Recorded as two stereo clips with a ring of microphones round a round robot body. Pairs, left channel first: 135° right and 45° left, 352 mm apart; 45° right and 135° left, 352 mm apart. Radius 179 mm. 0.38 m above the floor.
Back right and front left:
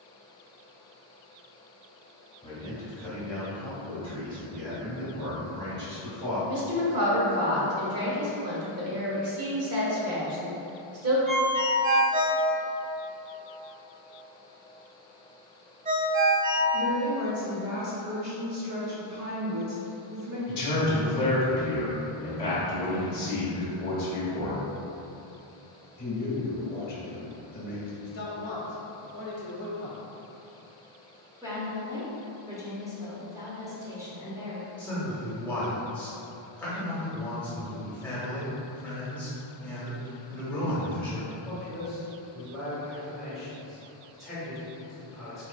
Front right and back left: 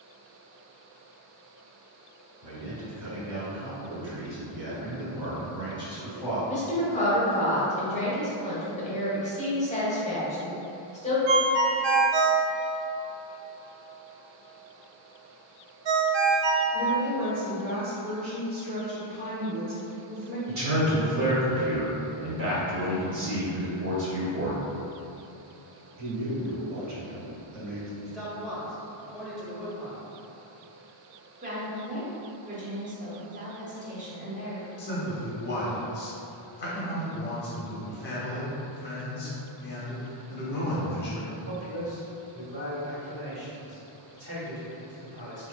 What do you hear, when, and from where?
2.4 s a man speaking: 150° left, 1.6 m; by 6.4 s 50° left, 1.7 m
6.5 s a woman speaking: 20° left, 1.0 m
11.3 s a ringtone: 115° left, 0.5 m
16.7 s a woman speaking: 75° left, 1.9 m
20.5 s a man speaking: 160° left, 1.1 m
26.0 s a man speaking: 165° left, 1.2 m
28.0 s a man speaking: 135° right, 1.0 m
31.4 s a woman speaking: 115° left, 1.0 m
34.8 s a man speaking: 55° right, 0.8 m
41.5 s a man speaking: 135° left, 1.8 m